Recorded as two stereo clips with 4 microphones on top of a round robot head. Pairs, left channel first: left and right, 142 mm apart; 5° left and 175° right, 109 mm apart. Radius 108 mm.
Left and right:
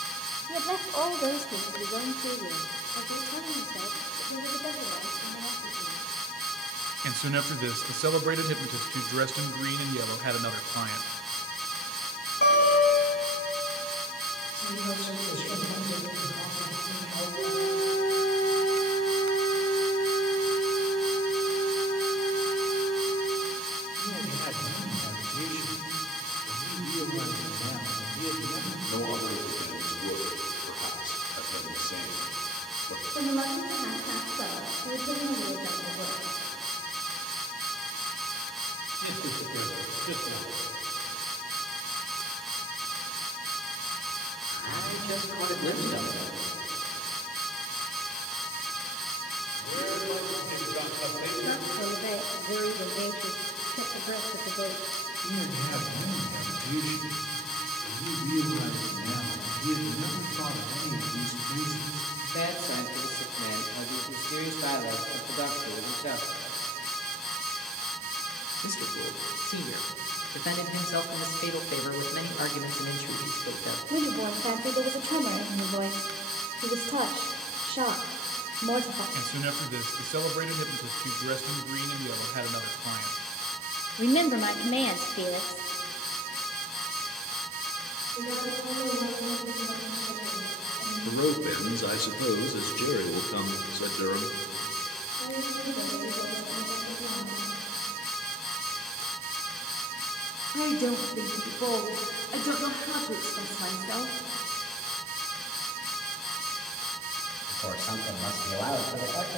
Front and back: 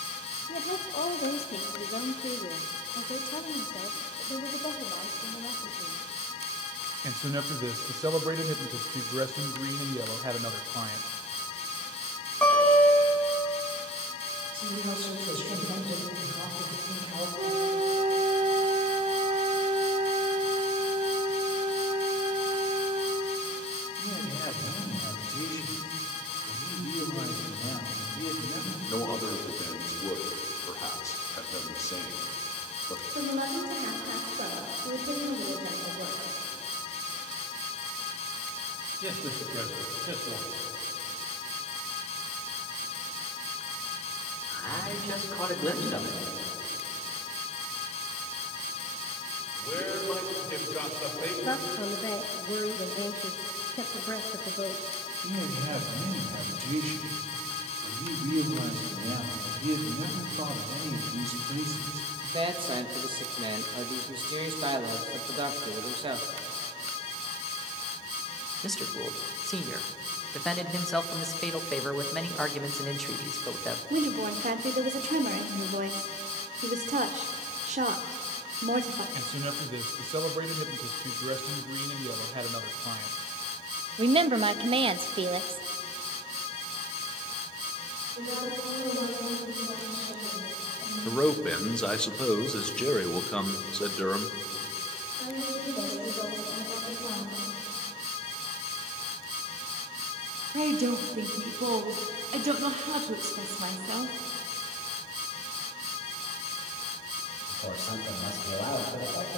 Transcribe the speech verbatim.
He had left all those things of his own free will, as though telling himself that he was a better man than the rest of them. And soon after this, the celebrated hypnotist who dressed in green and yellow had another client. No other events would, perhaps, have been the same. But when the light was half past twelve, we were taking a little down the road. Yes, Mister President, just one. I just caught a glimpse of it. Where might have got the paper? Not from the back, worried and anxious, kept abreast of the boat. You may have any habitation. You realize now he has never thought of any of these places. Bad sign for the sick man are these mysterious dialogues with the doctor with himself. Mister Gould, Senior, defended himself from his fatal favor with many arguments and entreaties, but without... Winterbourne fancied there was a tremor in her voice. He was touched, shocked, mortified. And soon after this, the celebrated hypnotist who dressed in green and yellow had another client. Remember my commands, Felix. The rope ends, I suppose, as Jerry will come, said Durham. I don't think me bold. I don't know how to express myself. Of course, something must be allowed for the portrait.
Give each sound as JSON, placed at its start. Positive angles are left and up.
{"t": 0.5, "sound": "a woman speaking", "azimuth_deg": -25, "distance_m": 0.6}
{"t": 7.0, "sound": "a man speaking", "azimuth_deg": -105, "distance_m": 0.6}
{"t": 12.4, "sound": "a guitar", "azimuth_deg": 90, "distance_m": 9.5}
{"t": 14.5, "sound": "a woman speaking", "azimuth_deg": 150, "distance_m": 7.5}
{"t": 17.4, "sound": "a flute", "azimuth_deg": 160, "distance_m": 1.2}
{"t": 24.0, "sound": "a man speaking", "azimuth_deg": 60, "distance_m": 4.5}
{"t": 28.9, "sound": "a man speaking", "azimuth_deg": 65, "distance_m": 3.5}
{"t": 33.1, "sound": "a woman speaking", "azimuth_deg": -170, "distance_m": 2.5}
{"t": 39.0, "sound": "a man speaking", "azimuth_deg": 115, "distance_m": 3.0}
{"t": 44.5, "sound": "a man speaking", "azimuth_deg": 75, "distance_m": 5.5}
{"t": 49.6, "sound": "a man speaking", "azimuth_deg": 80, "distance_m": 7.5}
{"t": 51.4, "sound": "a woman speaking", "azimuth_deg": 60, "distance_m": 1.5}
{"t": 55.2, "sound": "a man speaking", "azimuth_deg": 165, "distance_m": 4.0}
{"t": 62.2, "sound": "a man speaking", "azimuth_deg": 145, "distance_m": 2.0}
{"t": 68.6, "sound": "a man speaking", "azimuth_deg": 90, "distance_m": 1.6}
{"t": 73.9, "sound": "a woman speaking", "azimuth_deg": -150, "distance_m": 0.9}
{"t": 79.1, "sound": "a man speaking", "azimuth_deg": -125, "distance_m": 0.7}
{"t": 84.0, "sound": "a woman speaking", "azimuth_deg": 145, "distance_m": 0.8}
{"t": 88.2, "sound": "a woman speaking", "azimuth_deg": 170, "distance_m": 9.0}
{"t": 91.0, "sound": "a man speaking", "azimuth_deg": 85, "distance_m": 1.4}
{"t": 95.2, "sound": "a woman speaking", "azimuth_deg": 105, "distance_m": 7.0}
{"t": 100.5, "sound": "a woman speaking", "azimuth_deg": 170, "distance_m": 2.0}
{"t": 107.5, "sound": "a man speaking", "azimuth_deg": 30, "distance_m": 3.0}